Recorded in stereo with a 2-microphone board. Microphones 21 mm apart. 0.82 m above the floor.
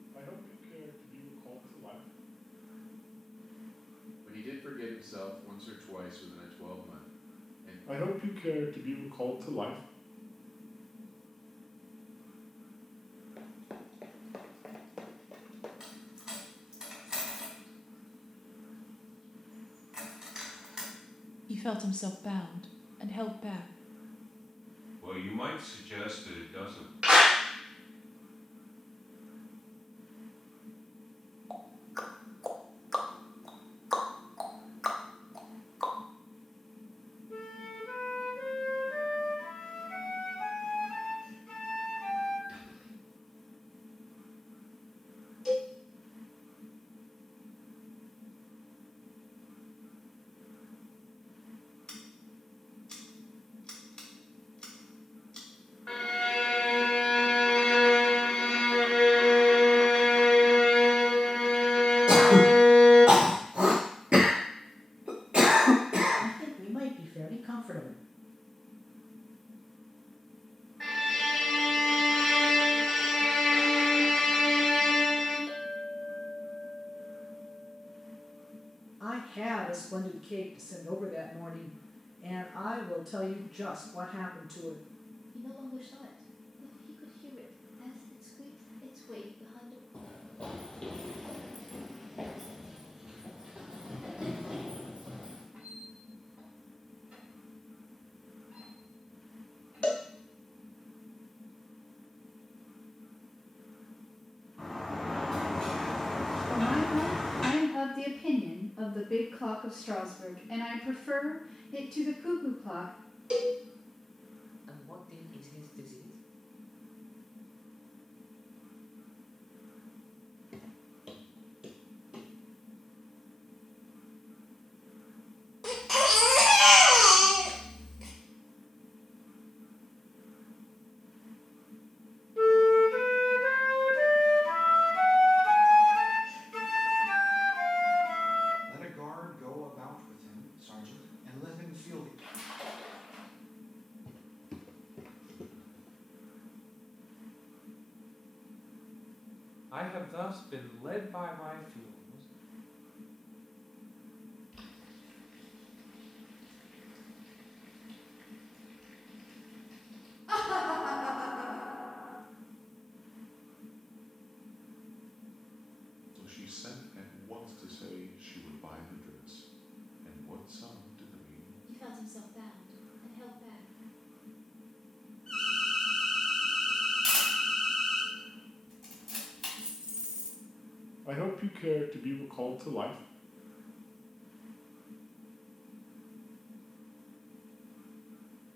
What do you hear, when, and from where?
0.1 s a man speaking: 45° right (ahead or behind), 1.8 m
4.2 s a man speaking: 40° right (ahead or behind), 1.8 m
7.9 s a man speaking: 15° left (ahead or behind), 1.0 m
13.4 s running footsteps: 25° right (ahead or behind), 0.8 m; by 15.7 s centre (ahead or behind), 1.5 m
15.8 s a dropped coin: 30° right (ahead or behind), 2.5 m
21.5 s a woman speaking: 50° left (ahead or behind), 0.5 m
25.0 s a man speaking: 30° right (ahead or behind), 2.5 m
27.0 s a clap: 55° right (ahead or behind), 1.1 m
31.5 s ticking: 10° left (ahead or behind), 0.7 m
37.3 s a flute: 35° left (ahead or behind), 1.1 m
42.5 s whispering: 55° right (ahead or behind), 1.5 m
45.5 s a cowbell: 20° right (ahead or behind), 2.5 m
51.9 s scissors: 35° left (ahead or behind), 1.0 m
55.9 s a violin: 35° left (ahead or behind), 0.6 m
62.1 s throat clearing: 50° right (ahead or behind), 1.1 m
66.2 s a man speaking: 30° right (ahead or behind), 1.1 m
70.8 s a violin: 5° right (ahead or behind), 2 m
75.5 s a clink: 35° left (ahead or behind), 1.0 m
79.0 s a woman speaking: 5° right (ahead or behind), 0.8 m
85.3 s a woman speaking: 20° right (ahead or behind), 1.0 m
89.9 s running footsteps: 45° left (ahead or behind), 1.3 m; by 95.4 s 50° right (ahead or behind), 2.0 m
95.5 s a squeak: 60° right (ahead or behind), 1.5 m
99.8 s a cowbell: 65° left (ahead or behind), 0.7 m
104.6 s a sliding door: 20° left (ahead or behind), 2.5 m
106.5 s a woman speaking: 5° left (ahead or behind), 1.0 m
113.3 s a cowbell: 45° right (ahead or behind), 1.4 m
114.7 s a man speaking: 30° left (ahead or behind), 1.1 m
120.5 s footsteps: 10° right (ahead or behind), 0.9 m; by 122.3 s 40° right (ahead or behind), 1.9 m
125.6 s a baby crying: centre (ahead or behind), 1.1 m
132.4 s a flute: 5° left (ahead or behind), 0.7 m
138.7 s a man speaking: 35° right (ahead or behind), 2.5 m
142.2 s a splash: 35° right (ahead or behind), 1.2 m
144.1 s footsteps: 50° left (ahead or behind), 1.1 m; by 146.0 s 60° right (ahead or behind), 1.5 m
149.7 s a man speaking: 10° right (ahead or behind), 0.9 m
154.5 s boiling: 5° right (ahead or behind), 2 m
160.3 s laughter: 15° left (ahead or behind), 1.1 m
166.2 s a man speaking: 55° right (ahead or behind), 1.1 m
171.7 s a woman speaking: 25° right (ahead or behind), 2.5 m
175.3 s an alarm: 30° left (ahead or behind), 1.1 m
177.0 s a camera shutter: centre (ahead or behind), 2 m
179.6 s keys jangling: 40° right (ahead or behind), 0.5 m
181.1 s a man speaking: 20° left (ahead or behind), 0.7 m